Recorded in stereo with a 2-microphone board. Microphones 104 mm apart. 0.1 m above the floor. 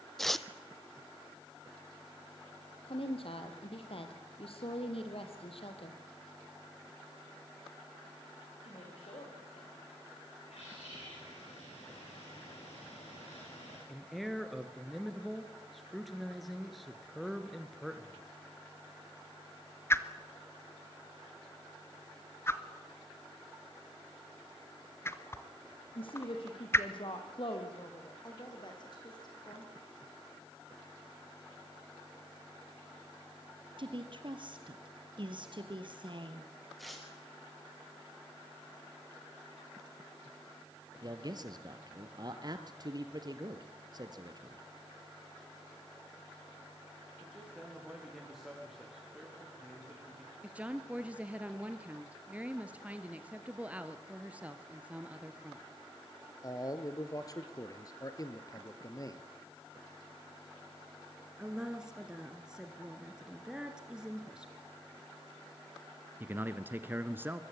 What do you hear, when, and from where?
0.2 s tearing paper: 5° left (ahead or behind), 0.7 m
2.9 s a woman speaking: 65° left (ahead or behind), 3 m
8.6 s a woman speaking: 75° left (ahead or behind), 8 m
10.5 s a bird: 80° left, 9.5 m
13.9 s a man speaking: centre (ahead or behind), 1.7 m
19.9 s a whoosh: 25° left (ahead or behind), 1.0 m
25.9 s a woman speaking: 55° left (ahead or behind), 4.5 m
28.2 s a woman speaking: 45° left (ahead or behind), 5.5 m
33.8 s a woman speaking: 55° right (ahead or behind), 2.5 m
36.8 s tearing paper: centre (ahead or behind), 5 m
41.0 s a man speaking: 40° right (ahead or behind), 1.9 m
47.2 s a man speaking: 5° right (ahead or behind), 7.5 m
50.4 s a woman speaking: 15° right (ahead or behind), 1.6 m
56.4 s a man speaking: 35° left (ahead or behind), 1.8 m
61.4 s a woman speaking: 5° right (ahead or behind), 1.6 m
66.2 s a man speaking: 20° right (ahead or behind), 1.1 m